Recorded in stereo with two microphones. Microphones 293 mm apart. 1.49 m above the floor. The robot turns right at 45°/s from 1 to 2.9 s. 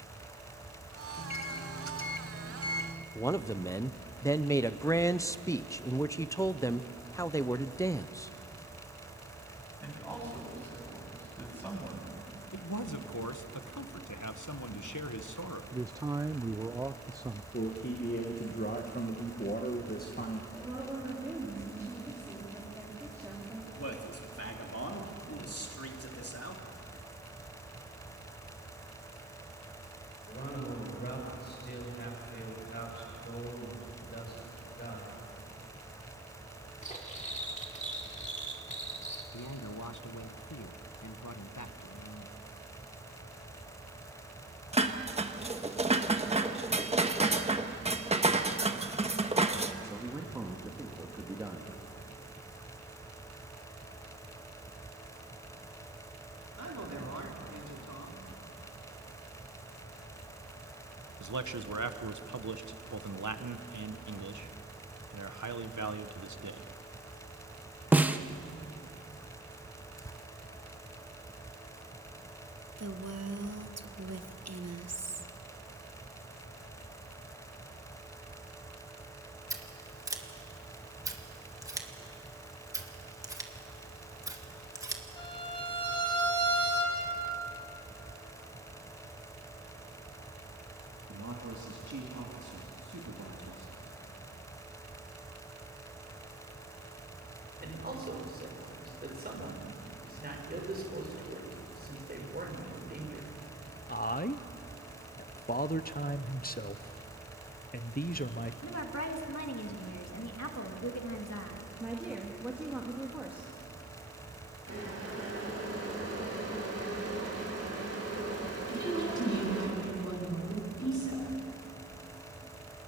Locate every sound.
1.2 s a microwave: 95° left, 1.2 m; by 3.0 s 175° left, 1.2 m
3.1 s a man speaking: 10° left (ahead or behind), 0.7 m
9.8 s a man speaking: 5° left (ahead or behind), 9 m
12.5 s a man speaking: 85° left, 1.3 m
15.7 s a man speaking: 10° right (ahead or behind), 0.5 m
17.5 s a man speaking: 30° left (ahead or behind), 1.5 m
20.5 s a woman speaking: 10° right (ahead or behind), 4 m
23.7 s a man speaking: 55° left (ahead or behind), 3 m
30.3 s a man speaking: 35° left (ahead or behind), 7.5 m
36.8 s cutlery clinking: 25° left (ahead or behind), 2 m
39.3 s a man speaking: 85° left, 1.2 m
44.7 s dishes clattering: 20° right (ahead or behind), 1.2 m
49.8 s a man speaking: 10° right (ahead or behind), 1.8 m
56.6 s a man speaking: 75° right (ahead or behind), 3.5 m
61.2 s a man speaking: 75° right (ahead or behind), 1.1 m
67.9 s a snare drum: 5° right (ahead or behind), 1.0 m
70.0 s tearing paper: 10° left (ahead or behind), 1.9 m
72.8 s a woman speaking: 60° right (ahead or behind), 1.3 m
79.5 s scissors: 10° right (ahead or behind), 1.7 m
85.2 s a violin: 15° left (ahead or behind), 5 m
91.1 s a man speaking: 75° right (ahead or behind), 2.5 m
97.6 s a man speaking: 30° right (ahead or behind), 5 m
103.9 s a man speaking: 30° left (ahead or behind), 0.9 m
108.6 s a woman speaking: 60° left (ahead or behind), 2.5 m
111.8 s a woman speaking: 5° right (ahead or behind), 1.9 m
114.7 s boiling: 55° right (ahead or behind), 6.5 m
118.7 s a woman speaking: 80° left, 9 m